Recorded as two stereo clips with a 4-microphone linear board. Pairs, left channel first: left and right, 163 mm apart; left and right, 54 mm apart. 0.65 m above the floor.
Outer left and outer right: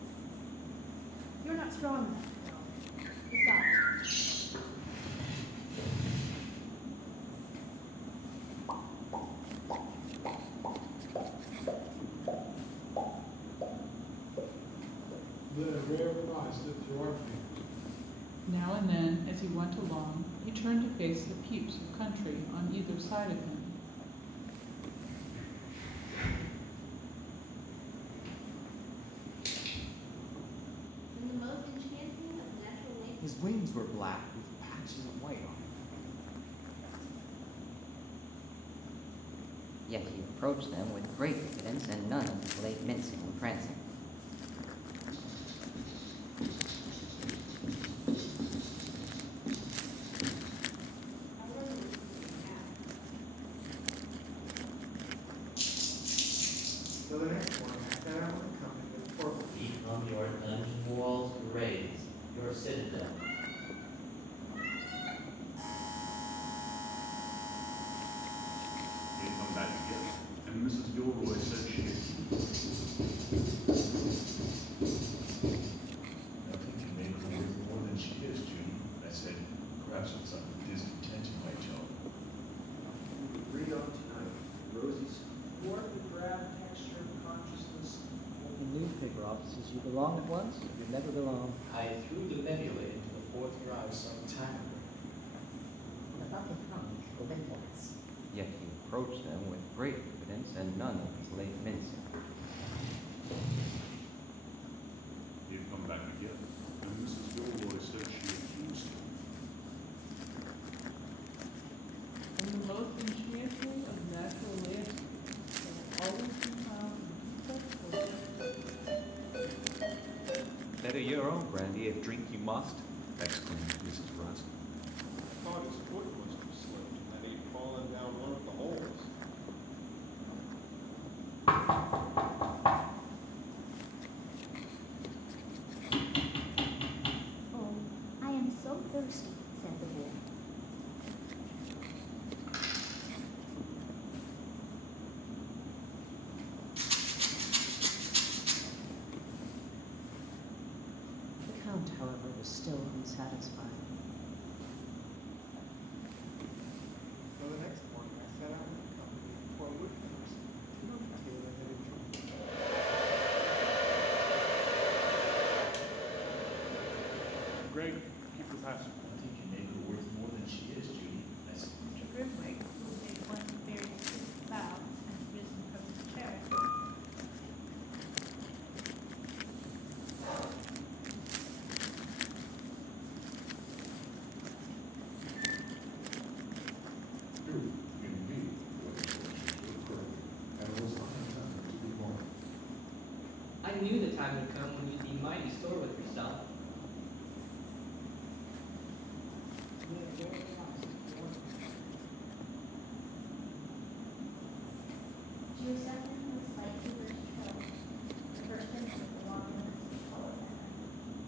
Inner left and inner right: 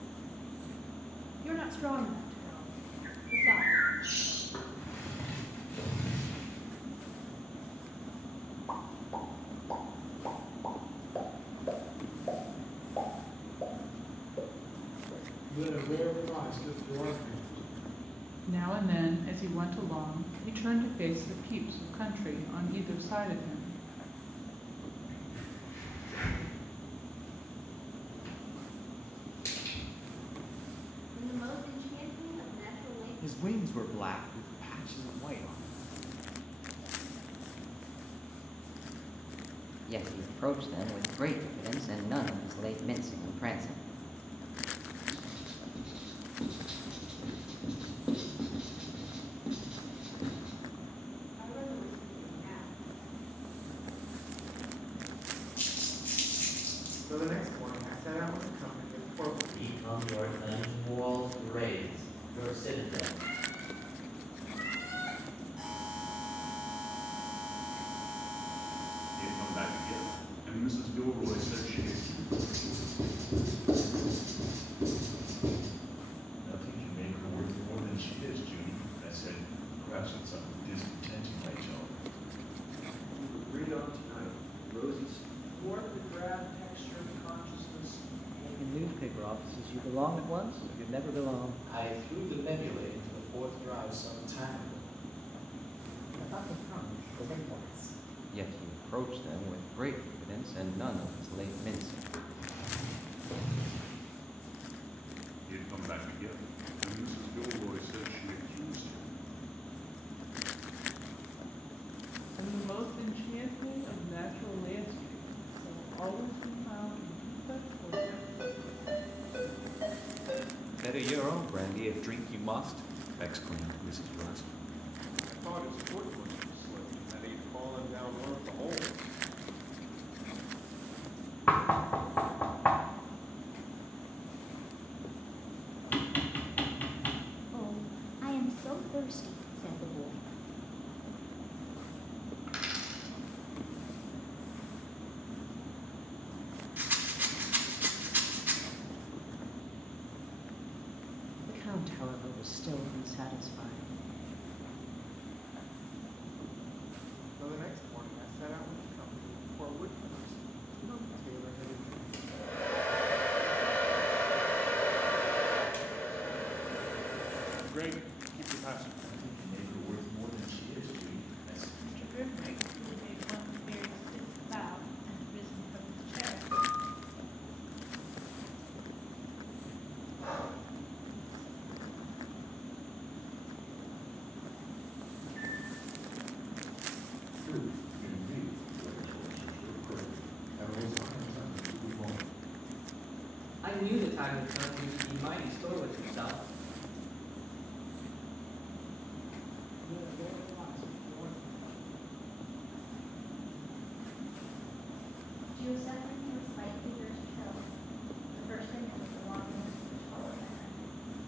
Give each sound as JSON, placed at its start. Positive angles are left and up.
{"t": 1.4, "sound": "a woman speaking", "side_deg": -15, "distance_m": 0.7}
{"t": 3.0, "sound": "a bird", "side_deg": -85, "distance_m": 3.0}
{"t": 4.5, "sound": "footsteps", "side_deg": 55, "distance_m": 2.0}
{"t": 8.7, "sound": "a pop", "side_deg": 25, "distance_m": 1.1}
{"t": 15.5, "sound": "a man speaking", "side_deg": 30, "distance_m": 1.8}
{"t": 18.5, "sound": "a woman speaking", "side_deg": -35, "distance_m": 0.7}
{"t": 25.1, "sound": "a crack", "side_deg": 70, "distance_m": 3.0}
{"t": 31.1, "sound": "a woman speaking", "side_deg": -50, "distance_m": 1.9}
{"t": 33.2, "sound": "a man speaking", "side_deg": 20, "distance_m": 0.5}
{"t": 39.9, "sound": "a man speaking", "side_deg": -5, "distance_m": 0.5}
{"t": 45.1, "sound": "writing", "side_deg": -15, "distance_m": 1.1}
{"t": 51.4, "sound": "a woman speaking", "side_deg": 45, "distance_m": 3.0}
{"t": 55.6, "sound": "crumpling", "side_deg": 35, "distance_m": 1.2}
{"t": 57.1, "sound": "a man speaking", "side_deg": -65, "distance_m": 3.0}
{"t": 59.4, "sound": "a man speaking", "side_deg": 65, "distance_m": 2.5}
{"t": 63.2, "sound": "a cat meowing", "side_deg": 75, "distance_m": 1.1}
{"t": 65.6, "sound": "a buzzer", "side_deg": -15, "distance_m": 1.0}
{"t": 69.2, "sound": "a man speaking", "side_deg": -10, "distance_m": 1.4}
{"t": 71.2, "sound": "writing", "side_deg": -75, "distance_m": 2.5}
{"t": 76.5, "sound": "a man speaking", "side_deg": 30, "distance_m": 2.0}
{"t": 83.2, "sound": "a man speaking", "side_deg": -25, "distance_m": 1.9}
{"t": 85.3, "sound": "a woman speaking", "side_deg": 40, "distance_m": 1.6}
{"t": 88.6, "sound": "a man speaking", "side_deg": -30, "distance_m": 0.5}
{"t": 91.7, "sound": "a man speaking", "side_deg": -70, "distance_m": 2.5}
{"t": 96.1, "sound": "a man speaking", "side_deg": -55, "distance_m": 3.0}
{"t": 98.3, "sound": "a man speaking", "side_deg": -10, "distance_m": 0.6}
{"t": 102.1, "sound": "footsteps", "side_deg": 65, "distance_m": 1.4}
{"t": 105.5, "sound": "a man speaking", "side_deg": -40, "distance_m": 1.0}
{"t": 112.4, "sound": "a woman speaking", "side_deg": 35, "distance_m": 0.6}
{"t": 117.9, "sound": "a ringtone", "side_deg": -65, "distance_m": 2.5}
{"t": 120.8, "sound": "a man speaking", "side_deg": -5, "distance_m": 0.6}
{"t": 125.3, "sound": "a man speaking", "side_deg": -35, "distance_m": 0.7}
{"t": 131.5, "sound": "knocking", "side_deg": 35, "distance_m": 0.6}
{"t": 137.5, "sound": "a woman speaking", "side_deg": 15, "distance_m": 0.6}
{"t": 142.5, "sound": "a dropped coin", "side_deg": -20, "distance_m": 0.9}
{"t": 146.8, "sound": "a rattle", "side_deg": -35, "distance_m": 0.6}
{"t": 151.5, "sound": "a woman speaking", "side_deg": -20, "distance_m": 0.6}
{"t": 157.4, "sound": "a man speaking", "side_deg": -50, "distance_m": 0.8}
{"t": 162.1, "sound": "a hair dryer", "side_deg": 40, "distance_m": 0.8}
{"t": 167.7, "sound": "a man speaking", "side_deg": 10, "distance_m": 0.6}
{"t": 169.0, "sound": "a man speaking", "side_deg": -70, "distance_m": 2.5}
{"t": 171.8, "sound": "a woman speaking", "side_deg": 10, "distance_m": 0.9}
{"t": 176.5, "sound": "a piano", "side_deg": -60, "distance_m": 1.3}
{"t": 180.2, "sound": "breathing", "side_deg": 65, "distance_m": 2.5}
{"t": 185.3, "sound": "a microwave", "side_deg": 10, "distance_m": 3.0}
{"t": 187.4, "sound": "a man speaking", "side_deg": -75, "distance_m": 3.0}
{"t": 193.6, "sound": "a man speaking", "side_deg": -55, "distance_m": 1.8}
{"t": 199.8, "sound": "a man speaking", "side_deg": -55, "distance_m": 2.5}
{"t": 205.6, "sound": "a woman speaking", "side_deg": 30, "distance_m": 1.9}